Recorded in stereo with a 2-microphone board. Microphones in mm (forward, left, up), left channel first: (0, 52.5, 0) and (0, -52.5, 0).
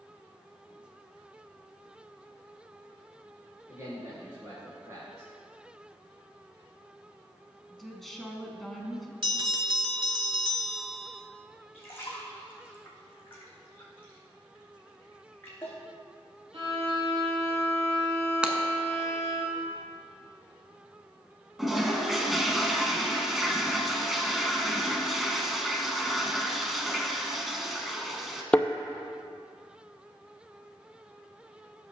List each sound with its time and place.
3.7 s a man speaking: 30° right (ahead or behind), 2.5 m
7.7 s a woman speaking: centre (ahead or behind), 1.2 m
9.2 s a bell: 55° right (ahead or behind), 0.6 m
11.7 s a splash: 20° left (ahead or behind), 2.5 m
16.5 s a violin: 75° right (ahead or behind), 4 m
18.4 s breaking glass: 10° right (ahead or behind), 0.9 m
21.6 s a toilet flushing: centre (ahead or behind), 0.9 m
28.5 s a thud: 10° left (ahead or behind), 0.6 m